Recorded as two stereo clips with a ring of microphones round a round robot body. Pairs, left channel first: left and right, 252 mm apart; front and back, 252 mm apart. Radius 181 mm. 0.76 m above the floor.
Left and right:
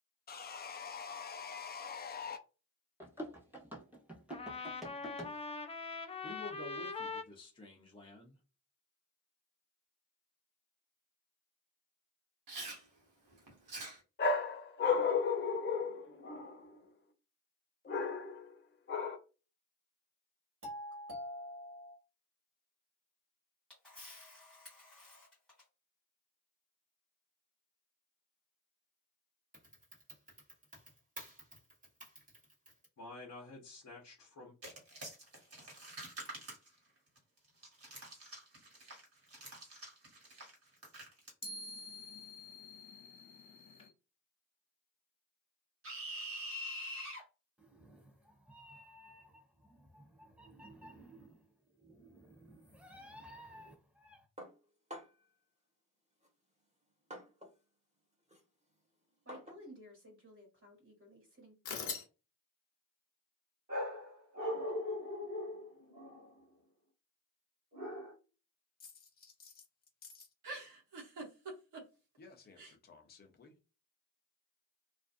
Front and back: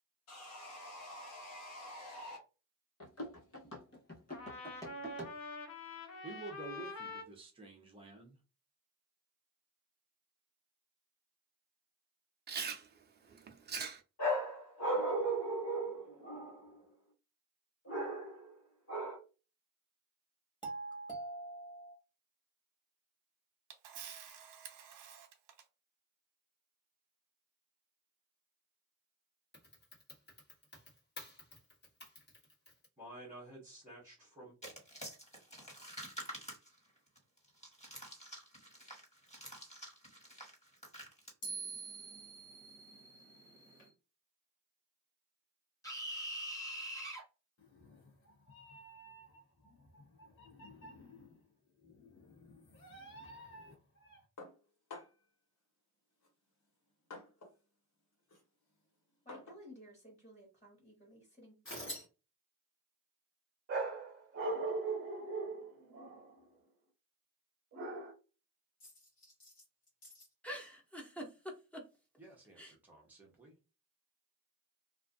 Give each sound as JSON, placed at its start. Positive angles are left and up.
{"t": 0.3, "sound": "sawing", "azimuth_deg": 30, "distance_m": 0.6}
{"t": 3.0, "sound": "running footsteps", "azimuth_deg": -10, "distance_m": 1.3}
{"t": 4.3, "sound": "a trumpet", "azimuth_deg": 25, "distance_m": 0.5}
{"t": 6.2, "sound": "a man speaking", "azimuth_deg": 135, "distance_m": 0.6}
{"t": 12.5, "sound": "chewing", "azimuth_deg": -125, "distance_m": 0.7}
{"t": 14.2, "sound": "a dog barking", "azimuth_deg": 40, "distance_m": 0.8}
{"t": 20.6, "sound": "a doorbell", "azimuth_deg": -70, "distance_m": 1.5}
{"t": 23.7, "sound": "a camera shutter", "azimuth_deg": 180, "distance_m": 0.7}
{"t": 29.5, "sound": "typing on a keyboard", "azimuth_deg": -35, "distance_m": 1.3}
{"t": 33.0, "sound": "a man speaking", "azimuth_deg": 100, "distance_m": 0.7}
{"t": 34.6, "sound": "tearing paper", "azimuth_deg": -65, "distance_m": 1.7}
{"t": 41.4, "sound": "a chime", "azimuth_deg": 20, "distance_m": 1.3}
{"t": 45.8, "sound": "a scream", "azimuth_deg": -75, "distance_m": 1.6}
{"t": 47.6, "sound": "a cat meowing", "azimuth_deg": -5, "distance_m": 0.6}
{"t": 54.4, "sound": "dishes clattering", "azimuth_deg": -20, "distance_m": 1.2}
{"t": 59.2, "sound": "a woman speaking", "azimuth_deg": -65, "distance_m": 1.6}
{"t": 61.6, "sound": "tearing paper", "azimuth_deg": 55, "distance_m": 0.8}
{"t": 63.7, "sound": "a dog barking", "azimuth_deg": -150, "distance_m": 0.8}
{"t": 68.8, "sound": "a dropped coin", "azimuth_deg": 40, "distance_m": 0.8}
{"t": 70.4, "sound": "a giggle", "azimuth_deg": -85, "distance_m": 0.9}
{"t": 72.2, "sound": "a man speaking", "azimuth_deg": 100, "distance_m": 0.6}